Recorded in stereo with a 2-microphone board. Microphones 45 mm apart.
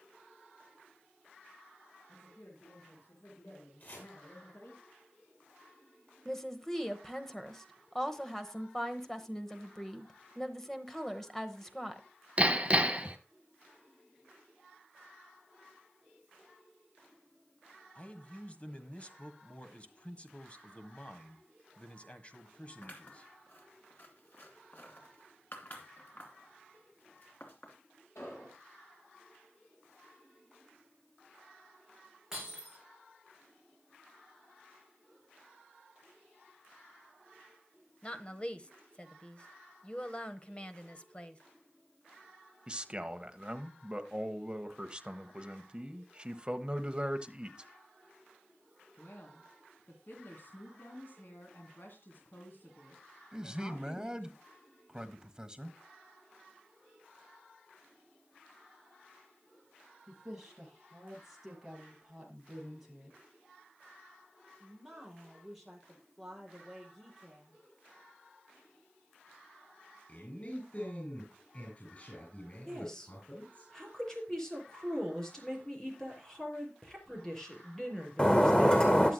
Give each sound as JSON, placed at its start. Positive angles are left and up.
{"t": 2.1, "sound": "a woman speaking", "side_deg": 65, "distance_m": 4.5}
{"t": 3.8, "sound": "chopping", "side_deg": 50, "distance_m": 8.0}
{"t": 6.2, "sound": "a woman speaking", "side_deg": 10, "distance_m": 1.1}
{"t": 12.4, "sound": "hammering", "side_deg": -30, "distance_m": 1.0}
{"t": 17.9, "sound": "a man speaking", "side_deg": 30, "distance_m": 1.6}
{"t": 22.8, "sound": "scissors", "side_deg": 50, "distance_m": 2.5}
{"t": 28.1, "sound": "an explosion", "side_deg": 75, "distance_m": 9.5}
{"t": 32.3, "sound": "breaking glass", "side_deg": -10, "distance_m": 4.0}
{"t": 38.0, "sound": "a woman speaking", "side_deg": 25, "distance_m": 1.0}
{"t": 42.7, "sound": "a man speaking", "side_deg": -25, "distance_m": 1.1}
{"t": 49.0, "sound": "a woman speaking", "side_deg": 55, "distance_m": 2.5}
{"t": 53.3, "sound": "a man speaking", "side_deg": -20, "distance_m": 1.5}
{"t": 60.1, "sound": "a woman speaking", "side_deg": -10, "distance_m": 8.0}
{"t": 64.6, "sound": "a woman speaking", "side_deg": 0, "distance_m": 6.0}
{"t": 70.1, "sound": "a man speaking", "side_deg": 35, "distance_m": 5.5}
{"t": 72.7, "sound": "a woman speaking", "side_deg": 10, "distance_m": 5.5}
{"t": 78.2, "sound": "breaking glass", "side_deg": 25, "distance_m": 2.0}